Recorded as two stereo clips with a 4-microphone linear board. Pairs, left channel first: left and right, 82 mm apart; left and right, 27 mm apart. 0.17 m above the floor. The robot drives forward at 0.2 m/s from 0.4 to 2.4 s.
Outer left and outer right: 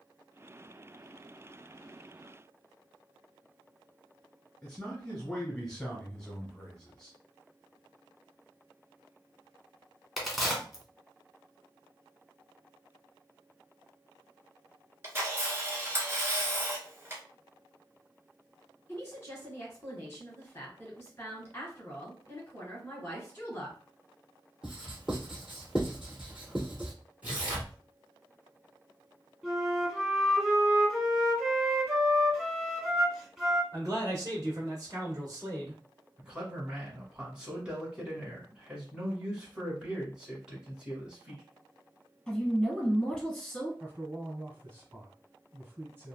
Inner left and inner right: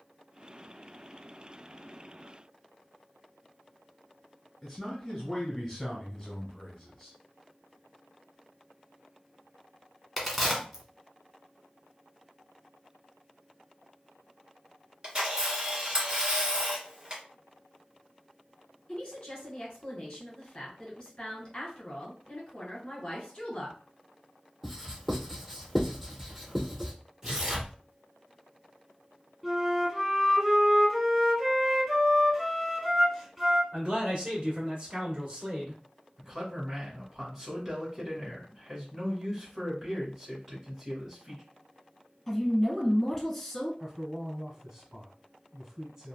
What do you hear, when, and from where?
4.6 s a man speaking: 10° left (ahead or behind), 1.1 m
10.2 s a crack: centre (ahead or behind), 1.2 m
15.0 s a camera shutter: 30° right (ahead or behind), 1.6 m
18.9 s a woman speaking: 30° left (ahead or behind), 1.8 m
24.6 s writing: 5° right (ahead or behind), 1.5 m
27.2 s tearing paper: 15° right (ahead or behind), 2 m
29.4 s a flute: 5° right (ahead or behind), 0.9 m
33.7 s a man speaking: 45° right (ahead or behind), 1.6 m
36.2 s a man speaking: 10° right (ahead or behind), 1.3 m
42.3 s a woman speaking: 5° left (ahead or behind), 1.0 m
43.8 s a man speaking: 25° right (ahead or behind), 1.4 m